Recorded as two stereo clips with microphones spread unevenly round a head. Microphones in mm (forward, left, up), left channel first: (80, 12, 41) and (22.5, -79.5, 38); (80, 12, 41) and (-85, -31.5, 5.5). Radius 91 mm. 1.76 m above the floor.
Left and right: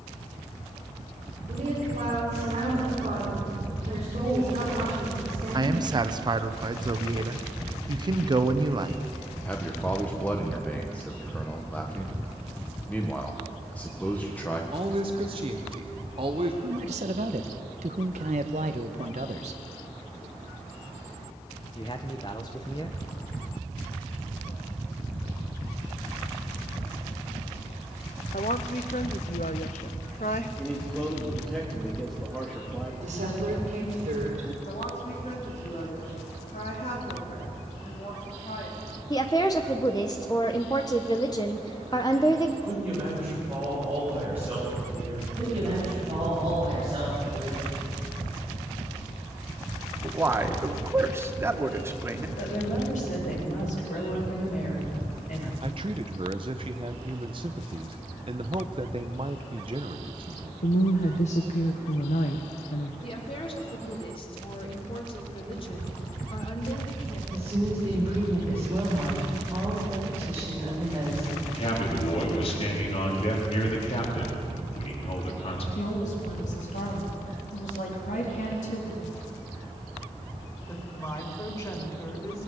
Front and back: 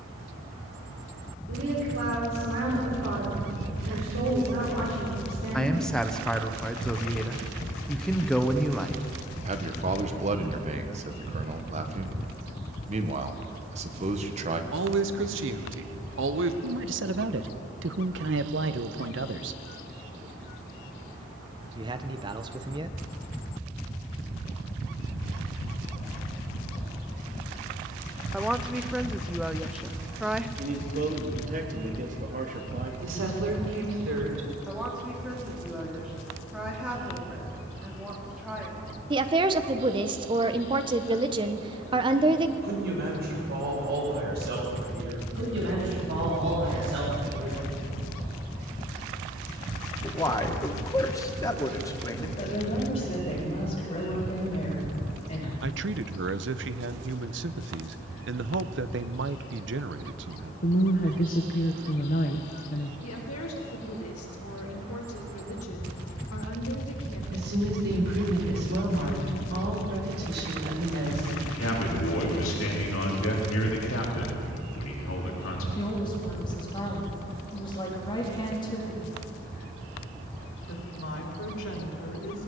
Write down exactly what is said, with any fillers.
Believe clouds surround the cloud and stole without watching from I am standing. satisfied, replied Zobeida. You can go when you like. You have your father's blood in your veins, said the colonel, laughing. Meanwhile, I suppose you try. Always Christian. Always. What is said about it? To whom can I apply to appoint others? Have you had any battles with him yet? I want to be friends with you, Alyosha. Try. And he's supposed to protect him against the harsher climate. The settler came third. I want to be friends with you, Alyosha. For I have no friend and want to try it. The affairs of the Buddhist or imported religion are under the... Couldn't you manage to follow all by yourself, my dear? Couldn't you manage to follow all by yourself, my dear? Why, of course, that would explain it. But your mother said they must heroically marry. And I treated her as if she had human sympathies, in the hope that they might be generated to me. The moon had disappeared from the night, and it... The affairs of the Buddhist or imported religion are under the kin... As soon as the improvement is well marked, all the repetition of the medicine... The cabin boy was standing on deck near the captain when he held a consult. The oldest one was his father, and was like a right hand to him. If my progenitor is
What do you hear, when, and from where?
1.5 s a woman speaking: 175° right, 6.5 m
5.5 s a man speaking: 75° right, 1.2 m
9.4 s a man speaking: 140° left, 1.5 m
14.7 s a man speaking: straight behind, 1.3 m
16.6 s a man speaking: 155° right, 1.1 m
21.8 s a man speaking: 125° left, 1.1 m
28.3 s a woman speaking: 105° left, 0.8 m
30.6 s a man speaking: 145° left, 3 m
33.0 s a woman speaking: 160° right, 6 m
34.7 s a woman speaking: 110° left, 5 m
39.1 s a woman speaking: 125° left, 1.1 m
42.6 s a man speaking: 155° left, 8 m
45.4 s a man speaking: 170° left, 9 m
50.0 s a man speaking: 55° right, 1.9 m
52.4 s a woman speaking: 75° left, 9 m
55.6 s a man speaking: 175° right, 0.8 m
60.6 s a woman speaking: 55° left, 1.2 m
63.0 s a woman speaking: 20° left, 4 m
67.3 s a woman speaking: 160° left, 6 m
71.5 s a man speaking: 30° left, 4 m
75.8 s a woman speaking: 80° left, 3.5 m
80.7 s a woman speaking: straight ahead, 4.5 m